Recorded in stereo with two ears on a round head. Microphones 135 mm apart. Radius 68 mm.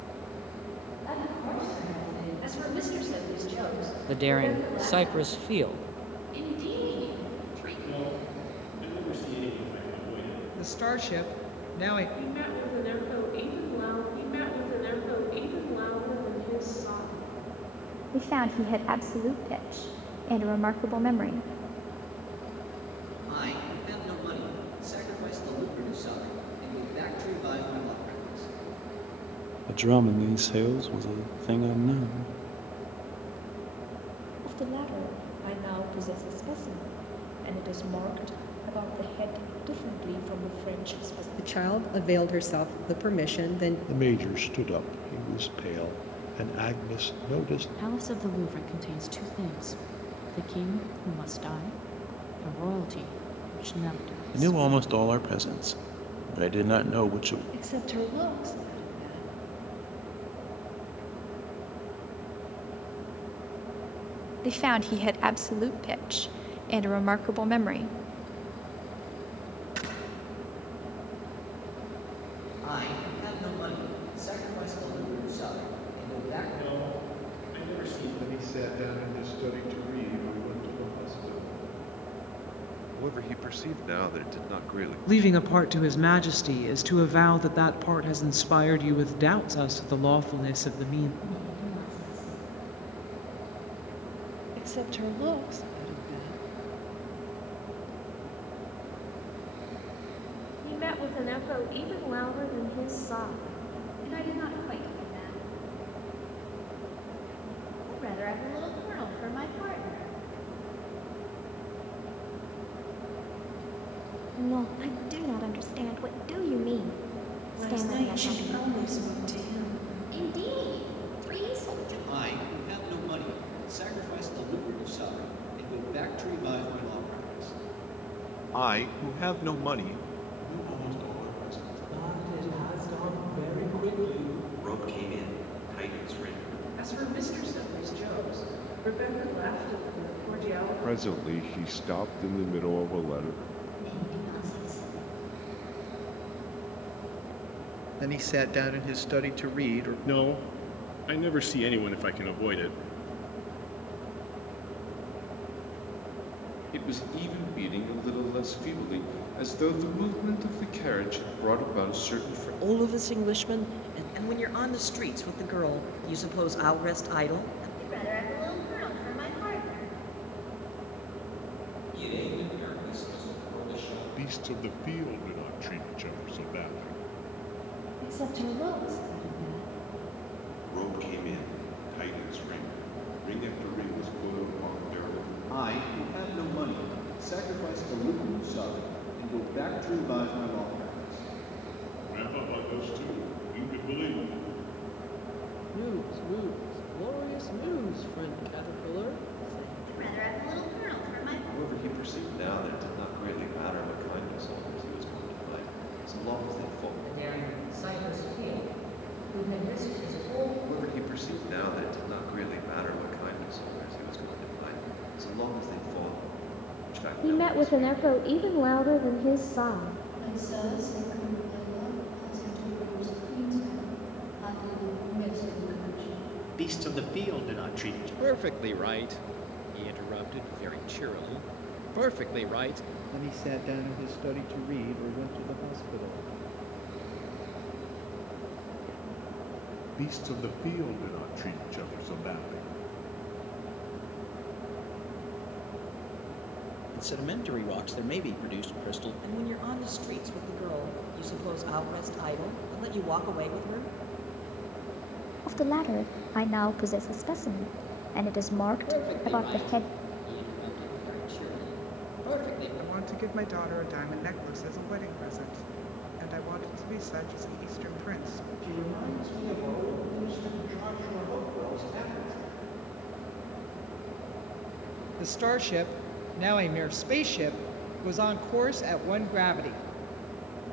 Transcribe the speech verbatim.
As for Mister Slippy's jokes, the daring Cypress Field. Indeed. Three. No, I've never seen anything if I can avoid it. The Starship. Now I. We met with an echo even loud. We met with an echo even louder than his sigh. We found he had absolute pitch and a remarkable memory. I have no money. Sacrificed the lucrative salary and gave back to revive my love practice. A drum in these hills was a thing unknown. Of the latter, I now possess a specimen, and it is marked about the head differently from the French specimen. The child availed herself of the permission, then the Major stood up. He was pale, and Agnes noticed. The Palace of the Louvre contains two things: the king who must die, and royalty which never dies. I knew almost all our peasants, but I did not know which of them. Except her looks. They found he had absolute pitch and a remarkable memory. I have no money. Sacrifice the lucrative salary and go back. No, I've never seen. When he sat down in his study to read, we went to the hospital. However, he perceived now that it did not greatly. Leaving a part to His Majesty is to avow that that part has inspired you with doubts as to the lawfulness of the means. Except her looks. He met with an echo even louder than his sigh. And I did not quite like that. I'd rather have a little colonel for my partner. No, I do not understand. What do you mean? Last night she only spoke to him. Indeed. Please? I, who have no money, sacrifice the lucrative salary and go back to revive my law practice. I, who have no money, knew almost all our peasants. But it has gone very quickly. Rope came in, tight and straight. As for Mister Slippy's jokes, Rebecca laughed at them with cordiality. Presently, he stopped in the middle of a letter. Then he sat down in his study to read. Or no, I never see anyone if I can avoid it. It was even beating a little less feebly, as though the movement of the carriage had brought about a certain friction. All of us Englishmen, and, and when you're on the streets with the girl, you suppose I'll rest idle? I'd rather have a little girl for my partner. Beasts of the field do not treat each other so badly. Except her looks. Rope came in, tight and straight. Ring after ring was put upon the derelict. I, who have no money, sacrifice the lucrative salary and go back to revive my law practice. Ramp up on those two. You can believe it. News, news, glorious news, friend Caterpillar. I'd rather have a little colonel for my. However, he perceived now that it did not greatly matter what kind of soldiers he was going to find, so long as they fought. The daring Cypress Field, who had risked his whole. However, he perceived now that it did not greatly matter what kind of soldiers he was going to find, so long as they fought. Which fact, he no met with an echo even louder than his sigh. My son said, "Come with my love, passing towards Queenstown, happily met in the country." Beasts of the field do not treat each other. Perfectly right, he interrupted very cheerily. Perfectly right. Then he sat down in his study to read or went to the hospital. Beasts of the field do not treat each other so badly. In sedimentary rocks there may be produced crystal. And when you're on the streets with the girl, you suppose I'll rest idle and let you walk away with her? Of the latter, I now possess a specimen, and it is marked perfectly about right. The head. He interrupted very cheerily. Perfectly right. I want to give my daughter a diamond necklace as a wedding present, and I want it to be such as an Eastern prince. She reminds me of our old Mister Joshua Hopewell's average. The Starship, now a mere spaceship, was on course at one gravity.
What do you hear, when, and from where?
1.1 s a woman speaking: 25° left (ahead or behind), 9 m
2.4 s a woman speaking: 30° right (ahead or behind), 6.5 m
4.1 s a man speaking: 40° right (ahead or behind), 0.6 m
6.3 s a woman speaking: 85° right, 3.5 m
7.8 s a man speaking: 45° left (ahead or behind), 3.5 m
10.6 s a woman speaking: 80° left, 1.3 m
12.2 s a woman speaking: 65° left (ahead or behind), 4 m
14.1 s a woman speaking: 65° left (ahead or behind), 4 m
18.1 s a woman speaking: 15° right (ahead or behind), 0.7 m
23.3 s a man speaking: 85° right, 4.5 m
29.7 s a man speaking: 40° right (ahead or behind), 0.6 m
34.5 s a woman speaking: 35° right (ahead or behind), 2.5 m
41.4 s a woman speaking: 45° left (ahead or behind), 0.9 m
43.9 s a man speaking: 50° left (ahead or behind), 0.7 m
47.8 s a woman speaking: 5° left (ahead or behind), 1.0 m
54.3 s a man speaking: 40° right (ahead or behind), 0.7 m
57.5 s a woman speaking: 55° right (ahead or behind), 2.5 m
64.4 s a woman speaking: 5° right (ahead or behind), 0.6 m
69.8 s snoring: 60° right (ahead or behind), 6.5 m
72.6 s a man speaking: 20° left (ahead or behind), 8 m
76.6 s a man speaking: 80° left, 6.5 m
78.2 s a man speaking: 55° right (ahead or behind), 3.5 m
83.0 s a man speaking: 60° right (ahead or behind), 0.6 m
85.1 s a woman speaking: 85° left, 0.7 m
91.2 s a woman speaking: 30° left (ahead or behind), 2.5 m
94.6 s a woman speaking: 45° right (ahead or behind), 1.1 m
100.6 s a woman speaking: 15° left (ahead or behind), 2 m
104.0 s a woman speaking: 10° left (ahead or behind), 4.5 m
107.9 s a woman speaking: 5° left (ahead or behind), 2.5 m
114.4 s a woman speaking: 5° right (ahead or behind), 2 m
117.6 s a woman speaking: 55° right (ahead or behind), 5 m
120.1 s a woman speaking: 20° right (ahead or behind), 4 m
122.1 s a man speaking: 55° right (ahead or behind), 4 m
128.5 s a man speaking: 15° left (ahead or behind), 0.9 m
130.4 s a man speaking: 35° left (ahead or behind), 4 m
131.9 s a man speaking: 35° right (ahead or behind), 6 m
134.6 s a man speaking: centre (ahead or behind), 6 m
136.8 s a woman speaking: 85° right, 5 m
140.8 s a man speaking: 5° left (ahead or behind), 0.6 m
143.8 s a woman speaking: 55° left (ahead or behind), 5.5 m
148.0 s a man speaking: 65° right (ahead or behind), 0.9 m
150.1 s a man speaking: 75° left (ahead or behind), 0.7 m
156.7 s a man speaking: 65° left (ahead or behind), 2.0 m
162.6 s a woman speaking: 45° right (ahead or behind), 0.6 m
164.2 s a man speaking: 70° left (ahead or behind), 1.2 m
167.8 s a woman speaking: 10° left (ahead or behind), 7.5 m
171.9 s a man speaking: 40° left (ahead or behind), 7 m
174.2 s a man speaking: 50° left (ahead or behind), 0.9 m
178.0 s a woman speaking: 20° right (ahead or behind), 2 m
180.7 s a man speaking: 50° left (ahead or behind), 3.5 m
185.5 s a man speaking: 20° left (ahead or behind), 3 m
192.1 s a man speaking: 60° left (ahead or behind), 4 m
195.7 s a woman speaking: 30° left (ahead or behind), 1.7 m
199.9 s a woman speaking: 85° left, 4 m
201.5 s a man speaking: 40° left (ahead or behind), 3.5 m
207.0 s a man speaking: 20° right (ahead or behind), 7.5 m
210.6 s a man speaking: 75° left (ahead or behind), 3 m
217.2 s a woman speaking: 30° left (ahead or behind), 0.7 m
220.2 s a woman speaking: 15° left (ahead or behind), 7.5 m
226.6 s a man speaking: 5° left (ahead or behind), 3 m
228.2 s a man speaking: 70° right (ahead or behind), 0.6 m
233.1 s a man speaking: 50° right (ahead or behind), 0.6 m
240.0 s a man speaking: 15° left (ahead or behind), 1.0 m
246.9 s a man speaking: 40° left (ahead or behind), 0.9 m
249.2 s a man speaking: 30° right (ahead or behind), 1.9 m
255.5 s a woman speaking: 20° left (ahead or behind), 0.5 m
258.9 s a man speaking: 35° left (ahead or behind), 3.5 m
262.8 s a woman speaking: 75° right (ahead or behind), 1.7 m
268.6 s a man speaking: 25° right (ahead or behind), 6 m
275.2 s a woman speaking: 55° right (ahead or behind), 0.8 m